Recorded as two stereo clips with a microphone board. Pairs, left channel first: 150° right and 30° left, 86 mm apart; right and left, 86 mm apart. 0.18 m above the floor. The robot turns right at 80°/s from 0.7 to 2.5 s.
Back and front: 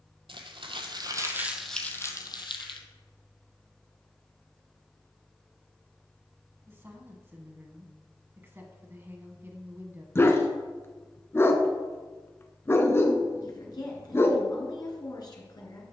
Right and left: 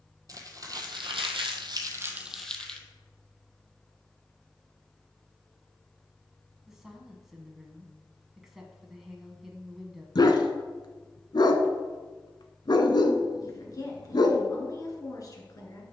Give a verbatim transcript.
The silence in the room, except for the hail hitting the windows. You forget that I am only a forester, Clara.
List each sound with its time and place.
0.3 s crumpling: 45° left, 1.0 m; by 2.8 s 170° right, 1.0 m
6.7 s a woman speaking: 10° left, 1.3 m
10.2 s a dog barking: 95° right, 0.8 m
13.4 s a woman speaking: 125° right, 2 m